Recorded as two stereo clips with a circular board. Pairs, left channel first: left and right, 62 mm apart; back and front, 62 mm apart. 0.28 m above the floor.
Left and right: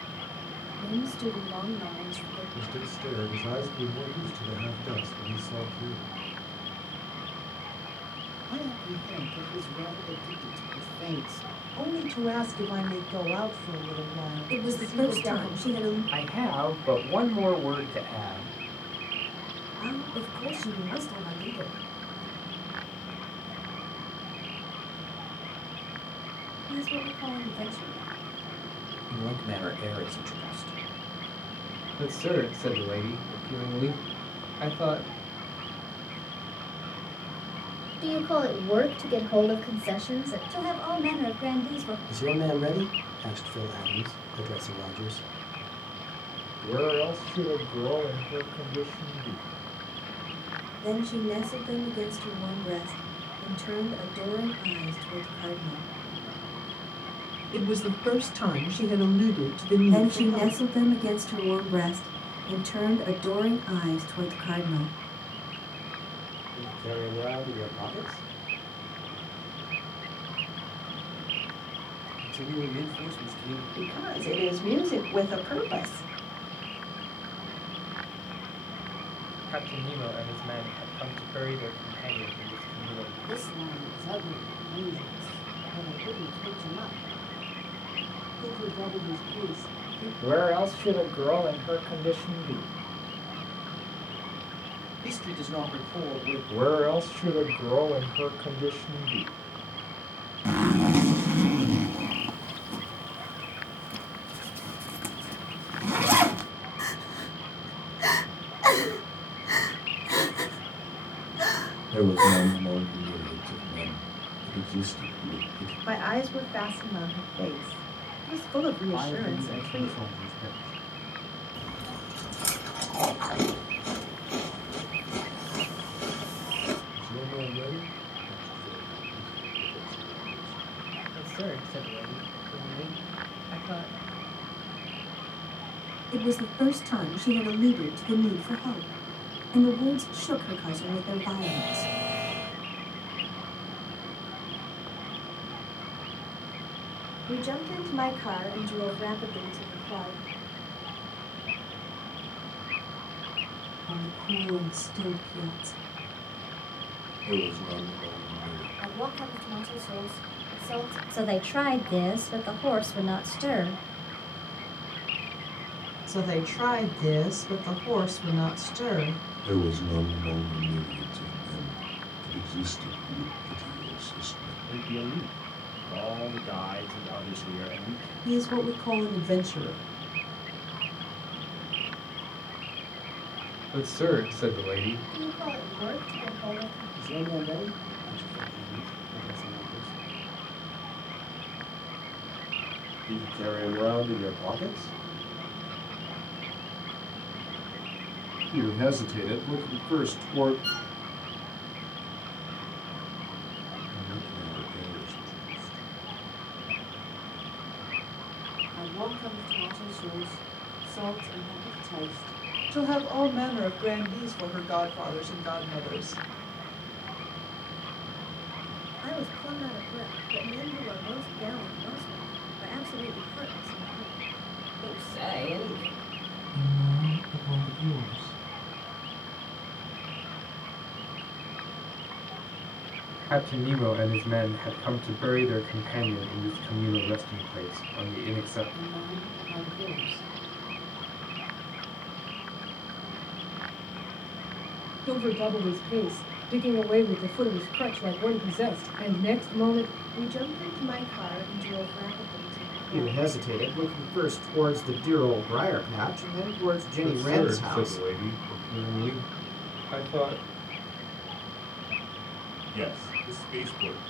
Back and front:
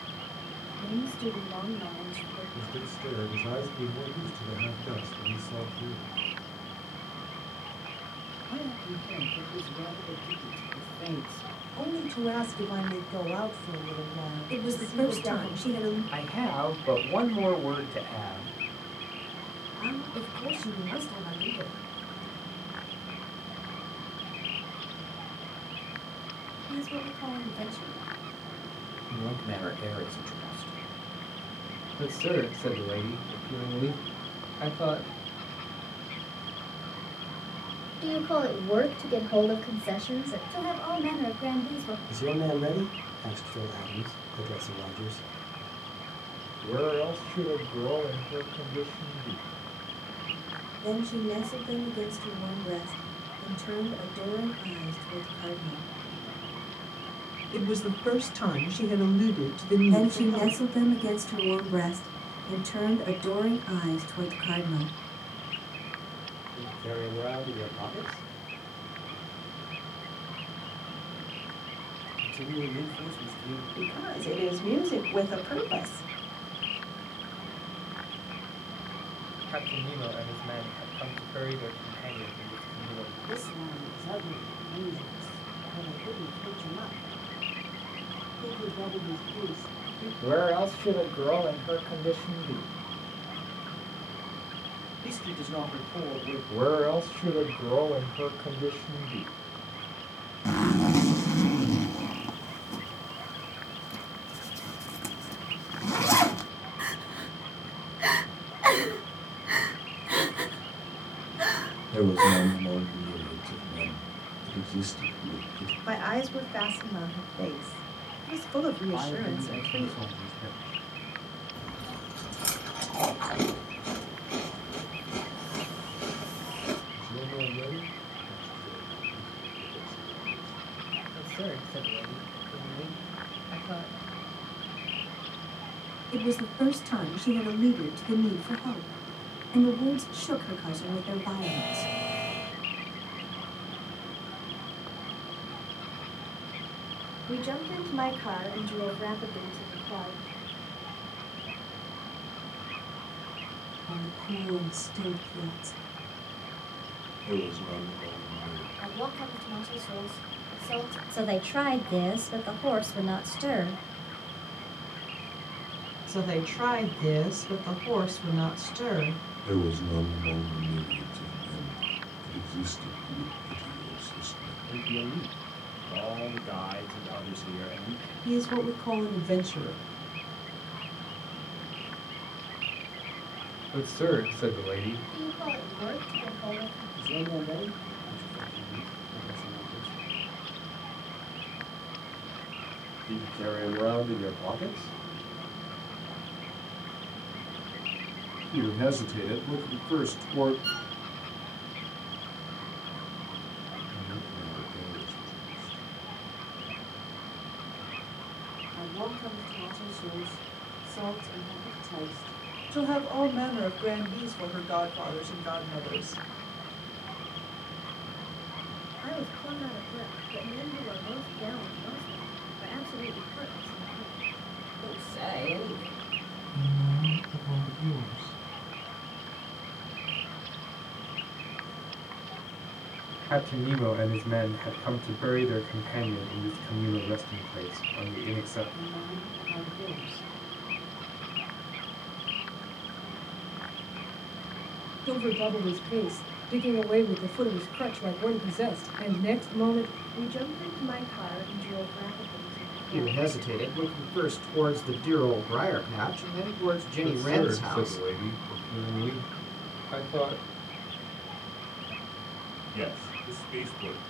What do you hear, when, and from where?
0.8 s a woman speaking: 175° left, 1.3 m
2.5 s a man speaking: 5° right, 1.9 m
8.5 s a man speaking: 170° right, 1.3 m
11.8 s a woman speaking: 160° right, 1.3 m
14.5 s a woman speaking: 90° right, 1.9 m
16.1 s a man speaking: 110° right, 1.3 m
19.8 s a woman speaking: 75° left, 2 m
26.7 s a woman speaking: 95° left, 1.5 m
29.1 s a man speaking: 155° right, 0.9 m
32.0 s a man speaking: 165° right, 1.3 m
38.0 s a woman speaking: 145° left, 0.9 m
40.5 s a woman speaking: 160° right, 1.0 m
42.1 s a man speaking: straight ahead, 1.6 m
46.6 s a man speaking: 30° left, 1.0 m
50.8 s a woman speaking: 5° left, 1.8 m
57.5 s a woman speaking: 125° left, 0.9 m
59.9 s a woman speaking: 25° right, 2 m
66.5 s a man speaking: 100° left, 1.6 m
72.2 s a man speaking: 20° right, 1.4 m
73.8 s a woman speaking: 150° left, 1.4 m
79.5 s a man speaking: 30° left, 1.1 m
83.2 s a woman speaking: 20° right, 2 m
88.4 s a woman speaking: 115° left, 1.7 m
90.2 s a man speaking: 155° left, 0.9 m
95.0 s a man speaking: 15° right, 1.6 m
96.5 s a man speaking: 15° left, 0.9 m
100.5 s a zipper: 140° right, 0.7 m
106.8 s crying: 70° left, 0.7 m
111.9 s a man speaking: 110° left, 1.1 m
115.8 s a woman speaking: 100° left, 0.9 m
118.9 s a man speaking: 80° left, 2.5 m
121.5 s chewing: 130° left, 1.5 m
127.0 s a man speaking: 125° right, 1.7 m
131.2 s a man speaking: 40° left, 1.0 m
136.1 s a woman speaking: 80° left, 2 m
141.4 s a buzzer: 40° right, 1.4 m
147.3 s a woman speaking: 65° left, 1.9 m
153.9 s a woman speaking: 25° right, 2 m
157.3 s a man speaking: 75° right, 1.0 m
158.8 s a woman speaking: 105° right, 1.6 m
161.1 s a woman speaking: 45° left, 1.0 m
166.1 s a woman speaking: 70° left, 2.5 m
169.4 s a man speaking: 160° left, 1.3 m
174.7 s a man speaking: 45° left, 0.9 m
178.2 s a woman speaking: 75° left, 2 m
183.7 s a man speaking: 155° right, 1.1 m
185.1 s a woman speaking: 80° right, 1.4 m
187.0 s a man speaking: 25° right, 1.5 m
193.1 s a man speaking: 55° right, 1.1 m
198.5 s a man speaking: 30° right, 2 m
200.6 s a violin: 145° left, 2 m
203.9 s a man speaking: 80° left, 2.5 m
208.8 s a woman speaking: 15° right, 1.5 m
212.7 s a woman speaking: 30° left, 1.5 m
219.0 s a woman speaking: 165° right, 0.9 m
224.8 s a man speaking: 10° left, 1.3 m
226.5 s a woman speaking: 140° left, 2.5 m
233.3 s a man speaking: 30° right, 2 m
238.7 s a woman speaking: 135° right, 1.7 m
245.1 s a woman speaking: 70° left, 0.9 m
250.2 s a woman speaking: 165° left, 1.3 m
252.9 s a man speaking: 105° right, 1.6 m
257.0 s a man speaking: 130° right, 1.7 m
262.7 s a man speaking: 40° right, 1.7 m